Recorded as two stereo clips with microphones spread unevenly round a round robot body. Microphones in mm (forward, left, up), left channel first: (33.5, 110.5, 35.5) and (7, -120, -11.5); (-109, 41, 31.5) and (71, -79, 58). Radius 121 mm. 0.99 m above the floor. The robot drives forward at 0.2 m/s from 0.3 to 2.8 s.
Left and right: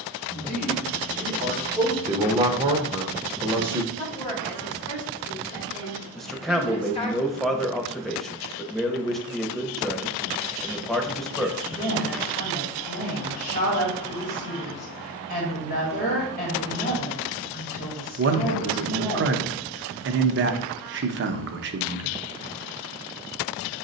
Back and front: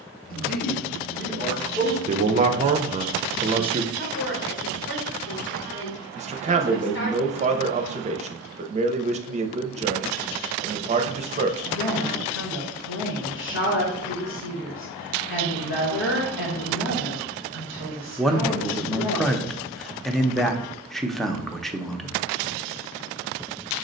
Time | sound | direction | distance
0.3 | a man speaking | 175° left | 1.3 m
2.1 | a man speaking | 60° right | 0.5 m
4.0 | a woman speaking | 155° left | 1.5 m
6.2 | a man speaking | 35° right | 0.6 m
11.7 | a woman speaking | 140° left | 1.2 m
18.2 | a man speaking | 130° right | 0.5 m